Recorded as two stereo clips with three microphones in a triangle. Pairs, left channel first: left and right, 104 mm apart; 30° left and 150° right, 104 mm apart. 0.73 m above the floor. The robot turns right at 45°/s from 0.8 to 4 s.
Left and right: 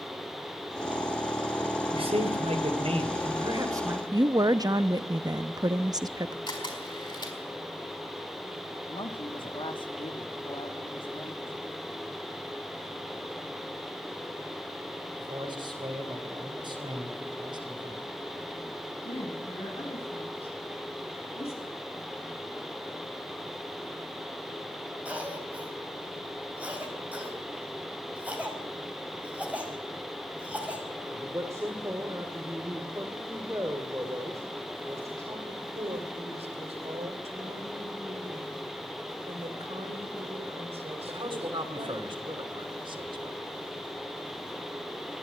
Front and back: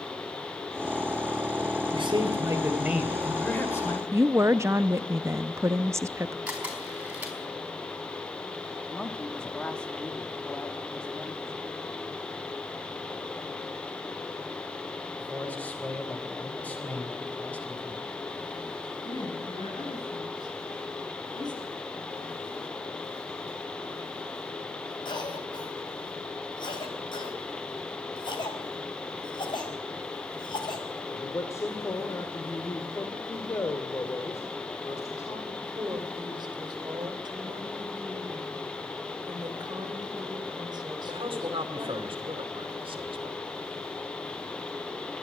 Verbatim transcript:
You saved my good name, and perhaps my... You were John Whitney then, put in Missus Pepper. Monkey was the last baby, but I was one. There was a sway of a long stone that crossed over me. But simple enough to be perfectly go, brothers. Was to come before these was all to me. And the common people and says, house will not be furnished with a says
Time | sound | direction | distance
1.9 | a man speaking | 120° right | 3 m
4.1 | a woman speaking | 105° right | 0.7 m
6.5 | a camera shutter | 130° left | 4.5 m
8.9 | a woman speaking | 110° left | 1.5 m
15.2 | a man speaking | 45° right | 4 m
19.1 | a woman speaking | 75° left | 6 m
25.1 | a cough | 15° right | 5 m
31.1 | a man speaking | 30° right | 2 m
35.5 | a woman speaking | 105° right | 3 m
41.1 | a man speaking | 125° right | 2.5 m